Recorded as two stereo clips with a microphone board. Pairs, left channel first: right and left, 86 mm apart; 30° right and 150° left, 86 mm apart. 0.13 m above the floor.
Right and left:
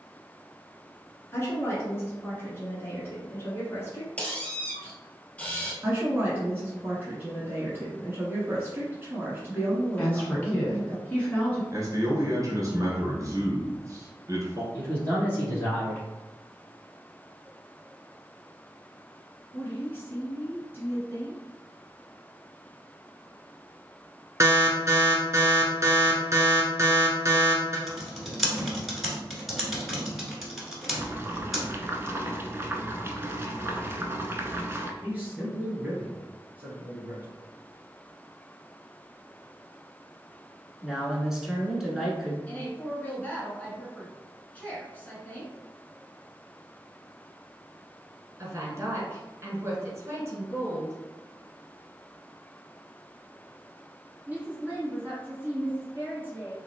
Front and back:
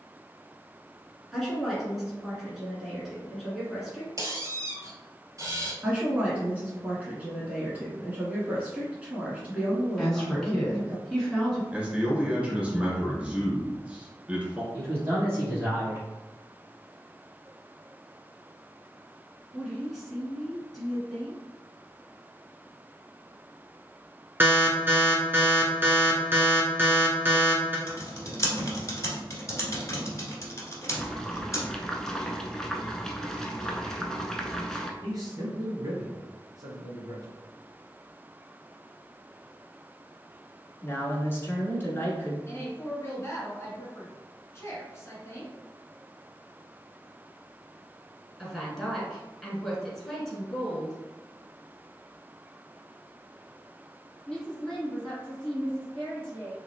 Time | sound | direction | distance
1.3 | a woman speaking | 120° right | 1.7 m
4.2 | a squeak | 165° right | 1.1 m
5.8 | a woman speaking | 105° left | 1.1 m
10.0 | a woman speaking | 105° right | 1.5 m
11.7 | a man speaking | 85° left | 1.5 m
14.7 | a man speaking | 160° right | 1.7 m
19.5 | a woman speaking | 120° right | 1.4 m
24.4 | an alarm | 105° left | 1.0 m
27.9 | typing on a keyboard | straight ahead | 1.3 m
30.9 | boiling | 50° left | 0.6 m
35.0 | a man speaking | 155° left | 1.6 m
40.8 | a man speaking | 10° left | 1.2 m
42.5 | a woman speaking | 35° right | 1.6 m
48.4 | a woman speaking | 60° left | 1.5 m
54.3 | a woman speaking | 40° left | 1.8 m